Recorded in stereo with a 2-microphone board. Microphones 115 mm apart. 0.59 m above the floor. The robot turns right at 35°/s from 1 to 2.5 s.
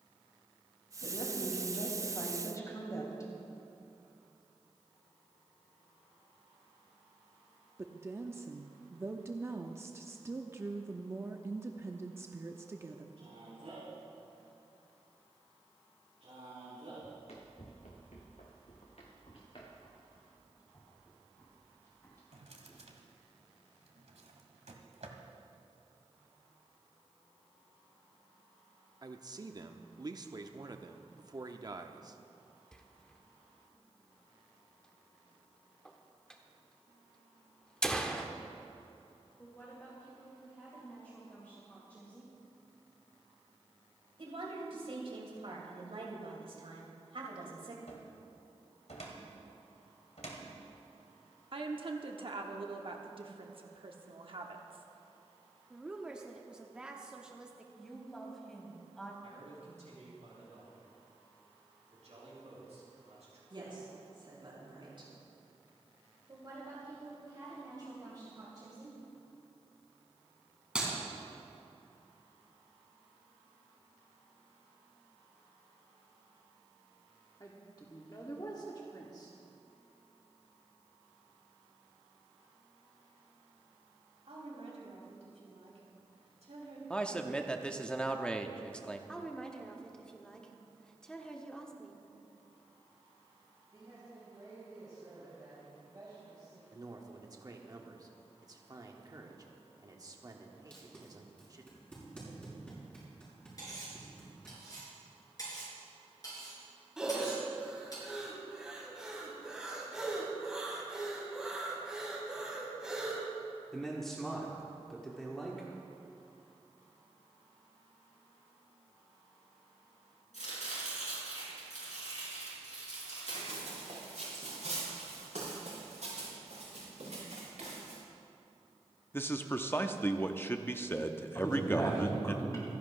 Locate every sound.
1.0 s a woman speaking: 95° left, 3 m; by 3.3 s 150° left, 3 m
7.8 s a woman speaking: 20° right (ahead or behind), 0.6 m
13.2 s a man speaking: 75° right (ahead or behind), 5 m
17.0 s running footsteps: 65° left (ahead or behind), 3 m; by 22.9 s 20° left (ahead or behind), 7.5 m
22.3 s a drawer: 75° right (ahead or behind), 1.4 m
29.0 s a man speaking: 35° right (ahead or behind), 0.8 m
32.7 s a door slam: 5° left (ahead or behind), 0.9 m
39.4 s a woman speaking: 15° left (ahead or behind), 3 m
44.2 s a woman speaking: 55° right (ahead or behind), 3 m
47.9 s a cupboard door: 75° left (ahead or behind), 1.9 m
51.5 s a woman speaking: 50° right (ahead or behind), 1.0 m
55.7 s a woman speaking: 5° right (ahead or behind), 0.9 m
57.8 s a woman speaking: 5° left (ahead or behind), 3 m
59.2 s a man speaking: 75° right (ahead or behind), 5 m
63.5 s a woman speaking: 45° right (ahead or behind), 5.5 m
66.3 s a woman speaking: 35° right (ahead or behind), 2.5 m
70.8 s a clap: 10° right (ahead or behind), 4 m
77.4 s a woman speaking: 35° left (ahead or behind), 1.5 m
84.3 s a woman speaking: 70° right (ahead or behind), 4 m
86.9 s a man speaking: 10° left (ahead or behind), 0.8 m
89.1 s a woman speaking: 5° left (ahead or behind), 1.4 m
93.7 s a man speaking: 35° right (ahead or behind), 3.5 m
96.7 s a man speaking: 35° right (ahead or behind), 1.3 m
100.7 s tape being pulled: 10° left (ahead or behind), 6 m
103.6 s cutlery clinking: 35° left (ahead or behind), 5.5 m
107.0 s breathing: 5° right (ahead or behind), 2.5 m
113.7 s a man speaking: 5° left (ahead or behind), 1.5 m
120.3 s chopping: 80° left, 6 m
123.3 s running footsteps: 80° right, 5.5 m; by 128.0 s 85° right, 9 m
129.1 s a man speaking: 20° left (ahead or behind), 0.6 m
131.3 s a man speaking: 30° left (ahead or behind), 3.5 m